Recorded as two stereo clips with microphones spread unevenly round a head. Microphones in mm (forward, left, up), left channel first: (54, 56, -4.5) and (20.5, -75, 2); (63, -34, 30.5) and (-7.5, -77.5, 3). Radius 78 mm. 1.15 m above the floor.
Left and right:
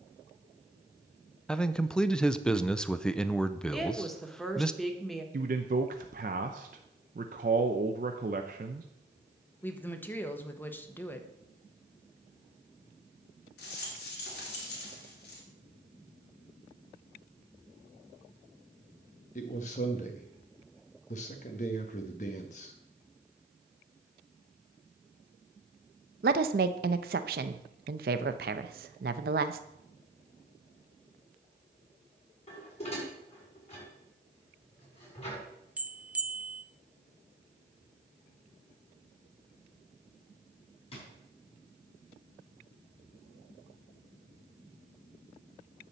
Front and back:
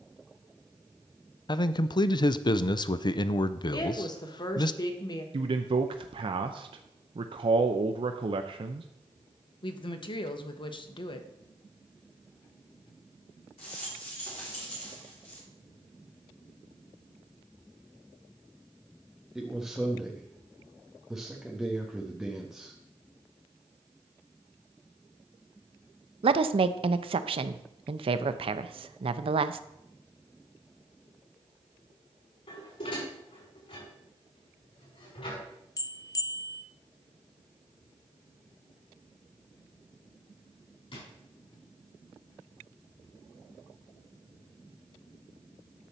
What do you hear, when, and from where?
1.5 s a man speaking: 5° right, 0.6 m
3.7 s a woman speaking: 10° right, 1.6 m
5.3 s a man speaking: 150° right, 0.6 m
9.6 s a woman speaking: 5° left, 1.2 m
13.6 s a rattle: 80° left, 2.5 m
19.4 s a man speaking: 125° left, 1.2 m
26.2 s a woman speaking: 140° right, 0.7 m
32.5 s dishes clattering: 35° left, 6 m
35.8 s a bell: 25° right, 0.6 m
40.9 s a drawer: 30° left, 4 m